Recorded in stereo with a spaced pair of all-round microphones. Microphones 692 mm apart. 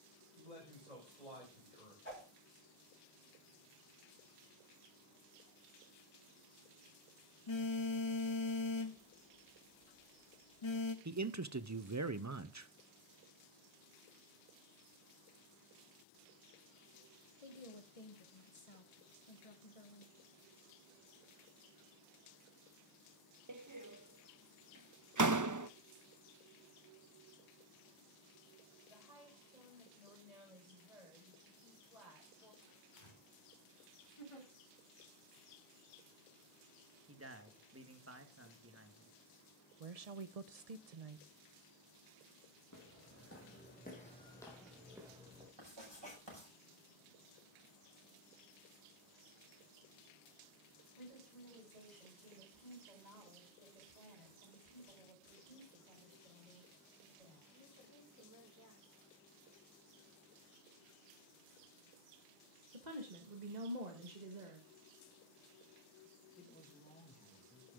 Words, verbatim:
He let himself slide to the earth. He interested you very much. I deal with danger myself, interrupted Berlin. The highest tone that you ordinarily heard is E flat. He died, leaving five sons behind him. Where shall we go to sleep tonight? I just really say that he was painful knowledge of the planet and the people that have produced this understanding. He's the least to live yet. The punishment would be no more than she deserved. It was wrong.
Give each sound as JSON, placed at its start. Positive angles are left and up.
{"t": 0.4, "sound": "a man speaking", "side_deg": -85, "distance_m": 5.5}
{"t": 2.0, "sound": "a whoosh", "side_deg": 70, "distance_m": 5.5}
{"t": 7.5, "sound": "a phone buzzing", "side_deg": 45, "distance_m": 0.7}
{"t": 11.1, "sound": "a man speaking", "side_deg": -25, "distance_m": 0.7}
{"t": 17.4, "sound": "a woman speaking", "side_deg": 55, "distance_m": 1.4}
{"t": 23.5, "sound": "a door slam", "side_deg": -30, "distance_m": 0.6}
{"t": 28.9, "sound": "a woman speaking", "side_deg": -75, "distance_m": 6.0}
{"t": 32.6, "sound": "tearing paper", "side_deg": -40, "distance_m": 4.0}
{"t": 34.2, "sound": "a giggle", "side_deg": 50, "distance_m": 3.5}
{"t": 37.1, "sound": "a man speaking", "side_deg": -20, "distance_m": 1.4}
{"t": 39.8, "sound": "a woman speaking", "side_deg": -60, "distance_m": 0.8}
{"t": 42.7, "sound": "footsteps", "side_deg": 25, "distance_m": 3.0}
{"t": 45.6, "sound": "writing", "side_deg": -35, "distance_m": 6.0}
{"t": 51.0, "sound": "a woman speaking", "side_deg": -75, "distance_m": 7.5}
{"t": 57.5, "sound": "a woman speaking", "side_deg": -25, "distance_m": 5.5}
{"t": 62.7, "sound": "a woman speaking", "side_deg": -80, "distance_m": 1.8}
{"t": 66.4, "sound": "a man speaking", "side_deg": 10, "distance_m": 2.5}